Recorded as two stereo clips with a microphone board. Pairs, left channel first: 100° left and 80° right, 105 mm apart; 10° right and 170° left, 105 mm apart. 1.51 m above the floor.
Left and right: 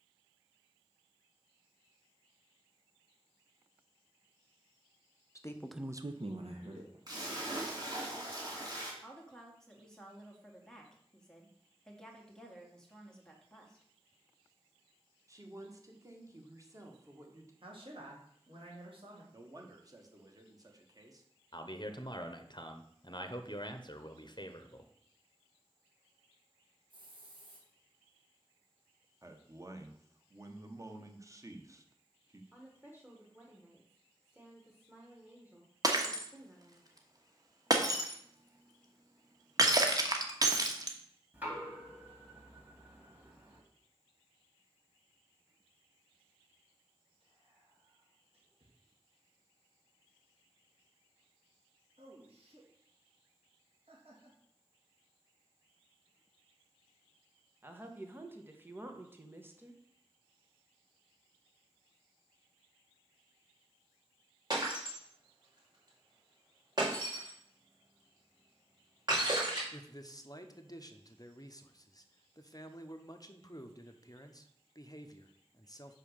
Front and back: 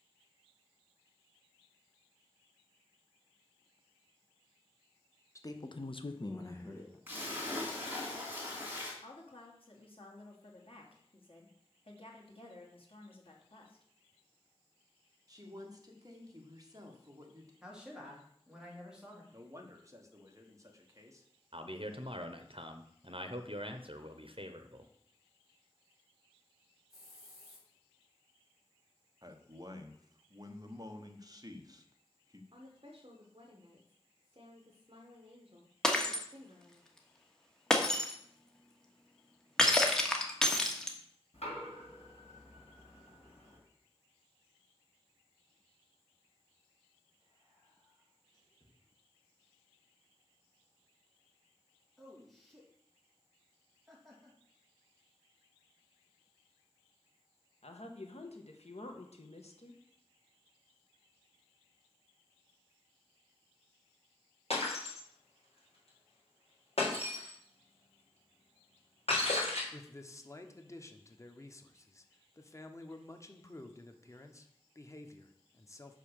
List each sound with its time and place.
5.3 s a man speaking: 45° left, 1.0 m; by 7.0 s 80° right, 1.7 m
7.1 s a splash: 120° right, 3 m
9.0 s a woman speaking: 20° left, 1.9 m
15.3 s a woman speaking: 135° right, 1.6 m
17.6 s a man speaking: 110° right, 2.5 m
19.3 s a man speaking: 130° right, 1.4 m
21.5 s a man speaking: 145° left, 0.6 m
26.9 s a hiss: 105° right, 2.5 m
29.2 s a man speaking: 135° right, 1.1 m
32.5 s a woman speaking: 150° right, 1.3 m
35.8 s breaking glass: 95° right, 1.1 m
41.3 s knocking: 5° right, 3 m
47.2 s whispering: 65° right, 2.5 m
52.0 s a man speaking: 100° right, 3 m
57.6 s a woman speaking: 5° right, 1.3 m
64.5 s breaking glass: 30° right, 3.5 m
69.7 s a man speaking: 50° left, 0.9 m